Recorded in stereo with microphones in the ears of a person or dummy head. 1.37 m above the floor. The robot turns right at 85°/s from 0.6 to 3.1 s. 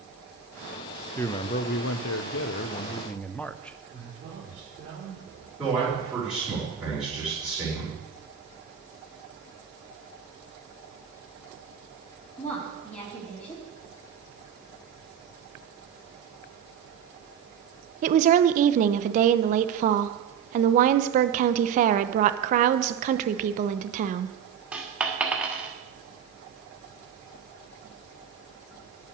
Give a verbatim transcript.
Do you remember? We went there together one evening in March. No, I prefer to smoke, and it's just the same. Moi, il y a quelque chose? It was early evening of a day in the late fall, and the Winesburg County Fair had brought crowds of country people into town.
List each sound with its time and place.
1.2 s a man speaking: 10° left, 0.6 m; by 3.8 s 175° left, 0.6 m
3.9 s a man speaking: 45° right (ahead or behind), 5 m
5.6 s a man speaking: 5° right (ahead or behind), 4.5 m
12.4 s a woman speaking: 10° left (ahead or behind), 3.5 m
18.0 s a woman speaking: 45° right (ahead or behind), 0.8 m
24.7 s a dropped coin: 5° right (ahead or behind), 1.2 m